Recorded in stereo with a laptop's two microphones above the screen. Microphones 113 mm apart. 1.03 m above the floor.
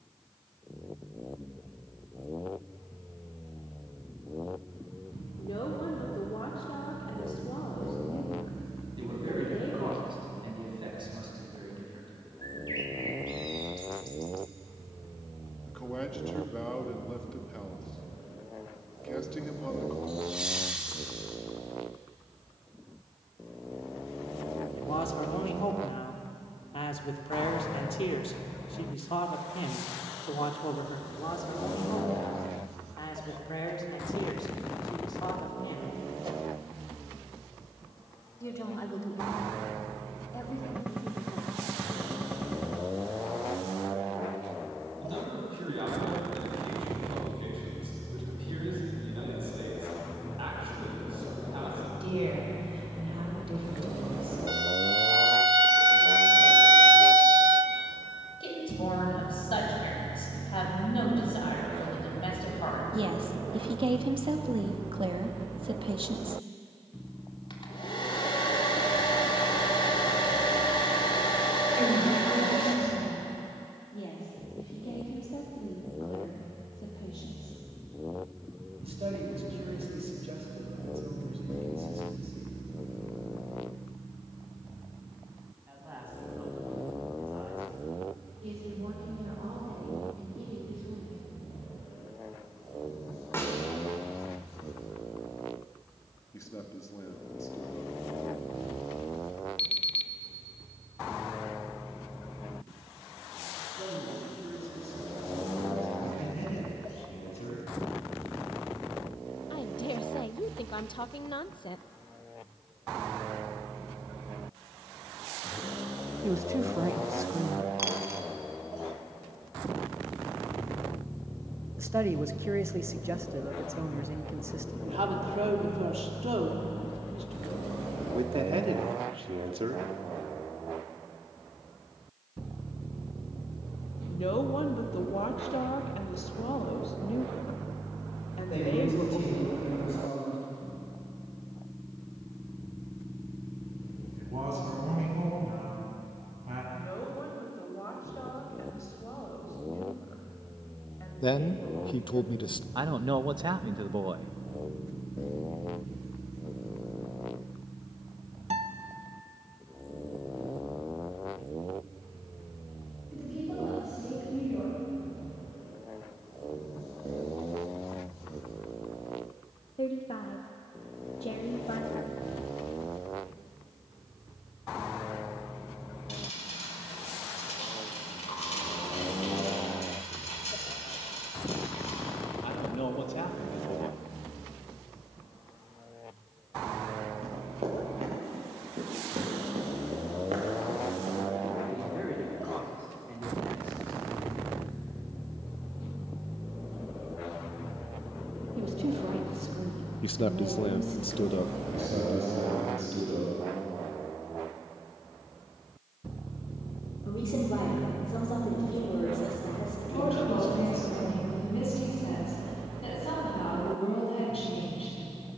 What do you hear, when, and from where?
5.4 s a woman speaking: 50° left (ahead or behind), 2.5 m
9.0 s a man speaking: 45° right (ahead or behind), 8 m
12.4 s a bird: 40° left (ahead or behind), 2 m
15.7 s a man speaking: 5° left (ahead or behind), 1.8 m
20.1 s laughter: 10° right (ahead or behind), 3.5 m
24.8 s a man speaking: 60° left (ahead or behind), 2.5 m
31.1 s a man speaking: 40° left (ahead or behind), 3.5 m
36.2 s a whoosh: 45° right (ahead or behind), 1.5 m
38.4 s a woman speaking: 25° left (ahead or behind), 2.5 m
40.8 s a gunshot: 10° right (ahead or behind), 0.5 m
45.0 s a man speaking: 55° right (ahead or behind), 6.5 m
52.0 s a woman speaking: 55° right (ahead or behind), 4.5 m
54.5 s a violin: 35° right (ahead or behind), 0.9 m
58.4 s a woman speaking: 50° left (ahead or behind), 6.5 m
62.9 s a woman speaking: 50° right (ahead or behind), 1.9 m
67.5 s a hair dryer: 45° left (ahead or behind), 3.5 m
71.8 s a woman speaking: 10° left (ahead or behind), 4.5 m
73.9 s a woman speaking: 55° left (ahead or behind), 2.5 m
78.8 s a man speaking: 60° right (ahead or behind), 5 m
85.7 s a man speaking: 20° right (ahead or behind), 8 m
88.4 s a woman speaking: 75° right (ahead or behind), 4.5 m
93.3 s a snare drum: 20° left (ahead or behind), 4 m
96.3 s a man speaking: 30° left (ahead or behind), 2 m
99.6 s an alarm clock: 65° left (ahead or behind), 0.6 m
103.6 s a man speaking: 65° right (ahead or behind), 8.5 m
106.0 s a man speaking: 75° left (ahead or behind), 7.5 m
109.5 s a woman speaking: 45° left (ahead or behind), 0.6 m
116.2 s a woman speaking: 25° right (ahead or behind), 0.8 m
117.8 s a dropped coin: 25° right (ahead or behind), 1.1 m
121.8 s a man speaking: 25° right (ahead or behind), 0.9 m
124.8 s a woman speaking: 70° right (ahead or behind), 3 m
128.1 s a man speaking: 55° right (ahead or behind), 1.7 m
134.1 s a woman speaking: 65° left (ahead or behind), 1.9 m
138.5 s a man speaking: 85° left, 5.5 m
144.2 s a man speaking: 90° right, 8 m
146.7 s a woman speaking: 25° left (ahead or behind), 5.5 m
151.2 s a man speaking: 45° left (ahead or behind), 0.6 m
152.8 s a man speaking: 40° right (ahead or behind), 0.7 m
158.5 s a guitar: 65° right (ahead or behind), 1.1 m
163.1 s a woman speaking: 5° right (ahead or behind), 8 m
169.8 s a woman speaking: 60° left (ahead or behind), 1.2 m
176.1 s dripping: 85° left, 5 m
182.4 s a man speaking: 80° left, 1.9 m
187.2 s running footsteps: 60° right (ahead or behind), 9 m; by 191.6 s 70° right (ahead or behind), 5 m
191.7 s a man speaking: 15° right (ahead or behind), 2.5 m
198.6 s a woman speaking: 60° right (ahead or behind), 2 m
200.0 s a man speaking: 55° left (ahead or behind), 0.7 m
201.7 s a man speaking: 75° right (ahead or behind), 4.5 m
207.1 s a woman speaking: 50° left (ahead or behind), 3.5 m
209.9 s a woman speaking: 60° left (ahead or behind), 9 m